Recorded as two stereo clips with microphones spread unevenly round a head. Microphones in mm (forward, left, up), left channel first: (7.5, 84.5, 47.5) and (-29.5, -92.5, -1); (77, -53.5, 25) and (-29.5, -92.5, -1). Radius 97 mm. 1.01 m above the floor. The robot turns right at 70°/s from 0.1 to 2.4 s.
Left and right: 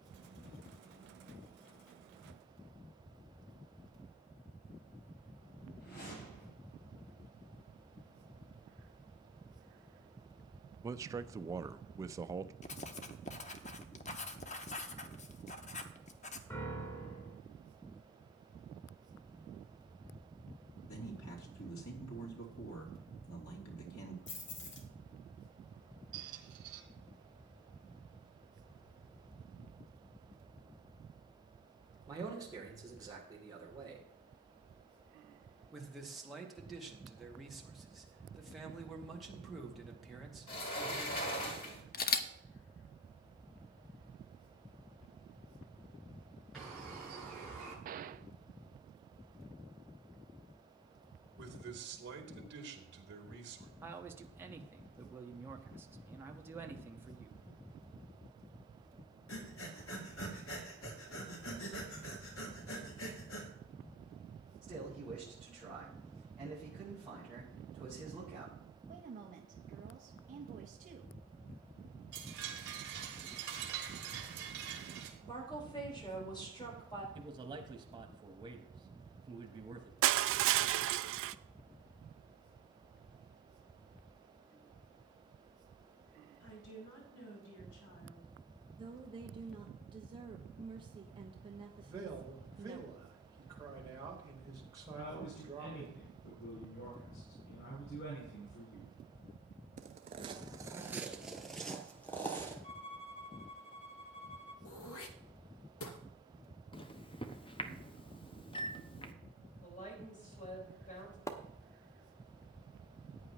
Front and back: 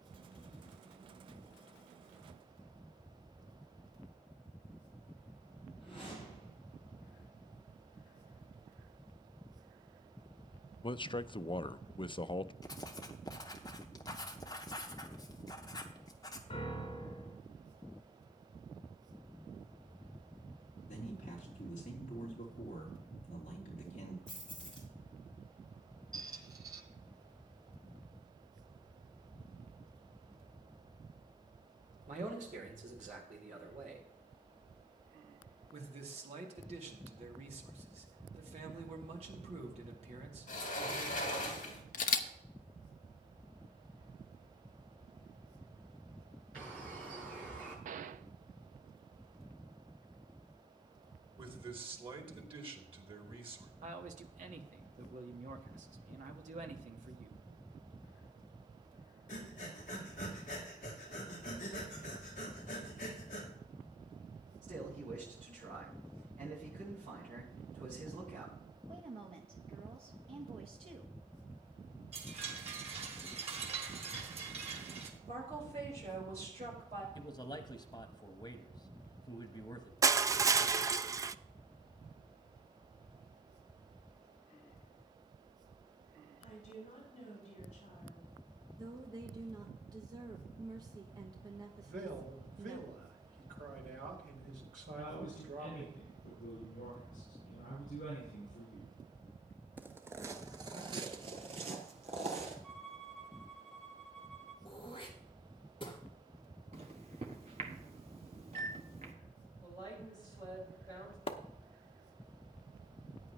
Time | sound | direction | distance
5.8 | a whoosh | 110° left | 5 m
10.8 | a man speaking | 35° right | 0.5 m
12.6 | writing | 60° left | 0.7 m
16.5 | a piano | 15° left | 1.6 m
20.9 | a man speaking | 70° left | 3 m
24.3 | keys jangling | 110° left | 2.0 m
26.1 | a squeak | 100° right | 2.5 m
32.1 | a man speaking | 170° right | 3 m
35.7 | a man speaking | 175° left | 2 m
40.5 | a sliding door | 30° left | 2.5 m
41.9 | a camera shutter | 30° left | 0.7 m
46.5 | a bird | 165° left | 6.5 m
47.9 | a gunshot | 150° right | 0.5 m
51.4 | a man speaking | 120° right | 3 m
53.8 | a man speaking | straight behind | 1.3 m
59.3 | breathing | 60° left | 2.5 m
64.6 | a man speaking | 170° left | 6 m
68.9 | a woman speaking | 140° right | 1.4 m
72.1 | a chime | 130° right | 3 m
75.2 | a woman speaking | 150° left | 4 m
77.2 | a man speaking | 35° right | 1.0 m
80.0 | crushing | 95° right | 0.5 m
86.4 | a woman speaking | 80° left | 7.5 m
88.8 | a woman speaking | 135° right | 1.0 m
91.8 | a man speaking | 175° right | 3.5 m
95.0 | a man speaking | 45° left | 6.5 m
99.8 | footsteps | 75° right | 1.0 m
102.6 | a violin | 90° left | 0.6 m
104.7 | throat clearing | 85° left | 1.4 m
106.7 | a microwave | 140° left | 0.9 m
109.6 | a woman speaking | 130° left | 5 m
111.3 | a splash | 15° left | 0.8 m